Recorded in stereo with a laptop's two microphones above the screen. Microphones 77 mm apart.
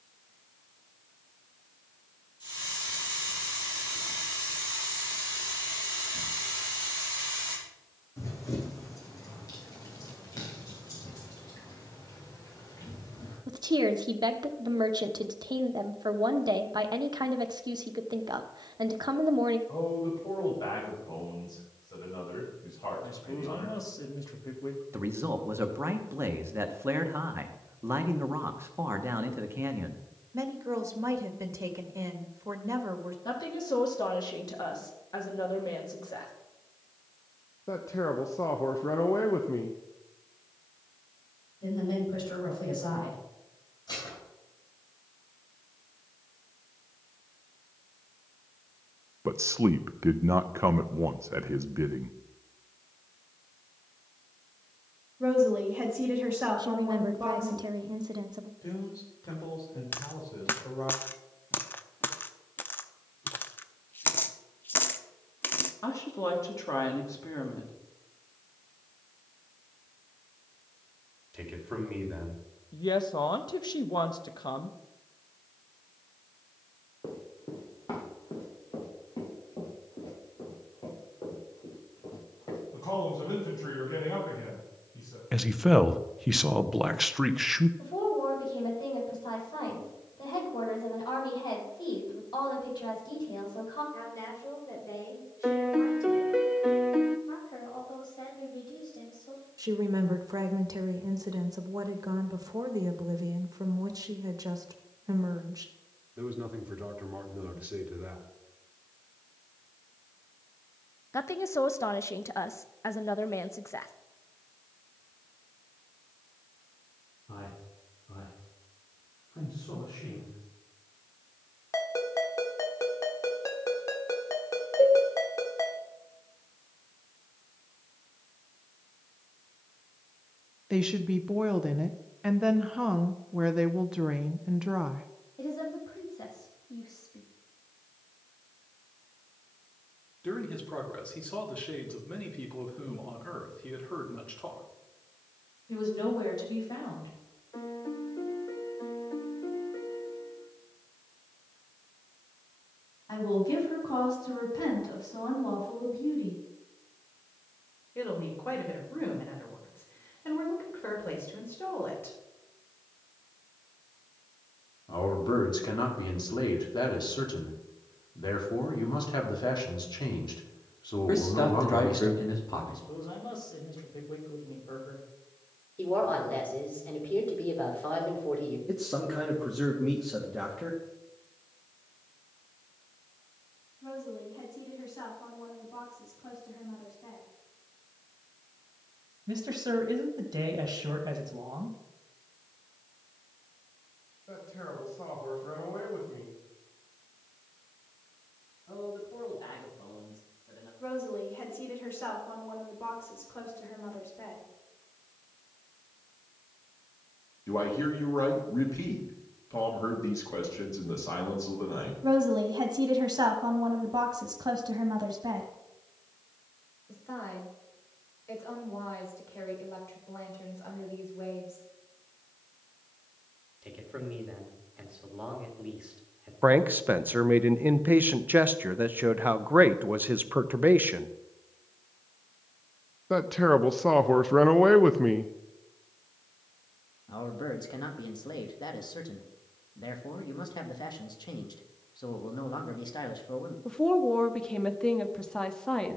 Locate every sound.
2.4 s a hiss: 80° left, 7 m
8.2 s running footsteps: 40° left (ahead or behind), 2.5 m; by 13.4 s 55° left (ahead or behind), 7 m
13.5 s a woman speaking: 70° right (ahead or behind), 0.9 m
19.7 s a man speaking: 70° left (ahead or behind), 6 m
23.0 s a man speaking: 50° left (ahead or behind), 2.5 m
24.9 s a man speaking: 35° right (ahead or behind), 1.0 m
30.3 s a woman speaking: 40° right (ahead or behind), 1.7 m
33.2 s a woman speaking: 70° left (ahead or behind), 2 m
37.7 s a man speaking: 45° left (ahead or behind), 0.8 m
41.6 s a woman speaking: 85° left, 5.5 m
43.9 s dishes clattering: 75° left (ahead or behind), 4 m
49.2 s a man speaking: 40° right (ahead or behind), 0.5 m
55.2 s a woman speaking: 20° right (ahead or behind), 1.8 m
56.6 s a woman speaking: 70° right (ahead or behind), 0.9 m
58.6 s a man speaking: 55° left (ahead or behind), 4 m
59.9 s a dropped coin: 25° left (ahead or behind), 0.6 m
65.8 s a woman speaking: 45° left (ahead or behind), 2.5 m
71.3 s a man speaking: 10° right (ahead or behind), 3.5 m
72.7 s a woman speaking: 70° left (ahead or behind), 0.7 m
77.0 s running footsteps: 65° left (ahead or behind), 4 m; by 82.6 s 85° left, 10.5 m
82.7 s a man speaking: 55° left (ahead or behind), 7.5 m
85.3 s a man speaking: 5° right (ahead or behind), 0.6 m
87.8 s a woman speaking: 85° left, 5 m
93.9 s a woman speaking: 50° left (ahead or behind), 5.5 m
95.4 s a piano: 10° right (ahead or behind), 0.7 m
97.3 s a woman speaking: 85° left, 5.5 m
99.6 s a woman speaking: 55° right (ahead or behind), 1.1 m
106.2 s a man speaking: 20° right (ahead or behind), 2.5 m
111.1 s a woman speaking: 40° left (ahead or behind), 0.8 m
117.3 s a man speaking: 65° left (ahead or behind), 4 m
121.7 s a ringtone: 45° left (ahead or behind), 1.4 m
124.8 s a cowbell: 75° left (ahead or behind), 3 m
130.7 s a woman speaking: 10° right (ahead or behind), 0.6 m
135.4 s a woman speaking: 60° left (ahead or behind), 1.9 m
140.2 s a man speaking: 15° left (ahead or behind), 2.5 m
145.7 s a woman speaking: 70° left (ahead or behind), 6.5 m
147.5 s a piano: 50° left (ahead or behind), 1.1 m
153.1 s a woman speaking: 60° left (ahead or behind), 6.5 m
157.9 s a woman speaking: 30° left (ahead or behind), 4.5 m
164.9 s a man speaking: 80° left, 2.5 m
171.1 s a man speaking: 55° left (ahead or behind), 3 m
172.7 s a man speaking: 80° left, 3 m
175.8 s a woman speaking: 25° left (ahead or behind), 4.5 m
178.7 s a man speaking: centre (ahead or behind), 1.8 m
183.8 s a woman speaking: 55° left (ahead or behind), 7 m
189.3 s a man speaking: 60° right (ahead or behind), 1.3 m
194.3 s a man speaking: 45° left (ahead or behind), 5 m
198.7 s a man speaking: 75° left (ahead or behind), 7 m
200.8 s a woman speaking: 30° left (ahead or behind), 4.5 m
207.5 s a man speaking: 50° left (ahead or behind), 1.7 m
212.0 s a woman speaking: 65° right (ahead or behind), 1.3 m
216.9 s a woman speaking: 35° left (ahead or behind), 4 m
223.6 s a man speaking: 15° right (ahead or behind), 1.9 m
226.4 s a man speaking: 25° right (ahead or behind), 0.6 m
233.1 s a man speaking: centre (ahead or behind), 0.5 m
237.1 s a man speaking: 75° left (ahead or behind), 1.4 m
243.7 s a woman speaking: 10° left (ahead or behind), 1.3 m